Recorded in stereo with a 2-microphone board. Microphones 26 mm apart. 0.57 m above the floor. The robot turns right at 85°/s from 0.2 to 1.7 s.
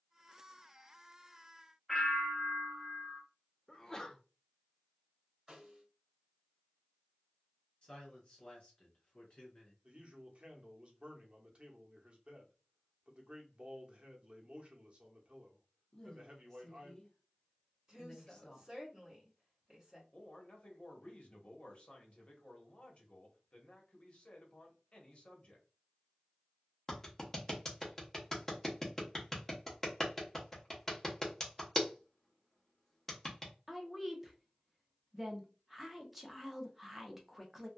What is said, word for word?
Silence lasted for two minutes. The usual candle was burning on the table near his bed, but the great bald head lay motionless on the pillow, and the heavy white eye... Do so, certainly, they said. Or nothing more reasonable or scientific or logical than that could be said upon any subject. I weep. Then hide, child, hide quickly.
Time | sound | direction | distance
1.9 | a bell | 15° left (ahead or behind) | 1.7 m
3.7 | a sneeze | 20° left (ahead or behind) | 0.6 m
5.5 | a snare drum | 25° right (ahead or behind) | 1.2 m
7.8 | a man speaking | 40° left (ahead or behind) | 1.9 m
9.8 | a man speaking | 45° right (ahead or behind) | 1.0 m
15.9 | a woman speaking | 20° left (ahead or behind) | 0.8 m
17.9 | a woman speaking | 25° right (ahead or behind) | 1.4 m
20.1 | a man speaking | 50° left (ahead or behind) | 1.2 m
26.9 | a clap | 15° left (ahead or behind) | 1.1 m
33.7 | a woman speaking | 10° right (ahead or behind) | 0.7 m